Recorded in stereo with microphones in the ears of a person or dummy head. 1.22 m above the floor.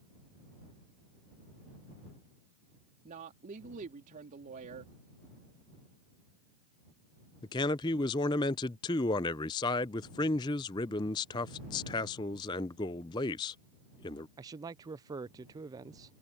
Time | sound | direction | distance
3.0 | a woman speaking | 50° right (ahead or behind) | ?
7.4 | a man speaking | 20° left (ahead or behind) | ?
14.4 | a man speaking | 20° right (ahead or behind) | ?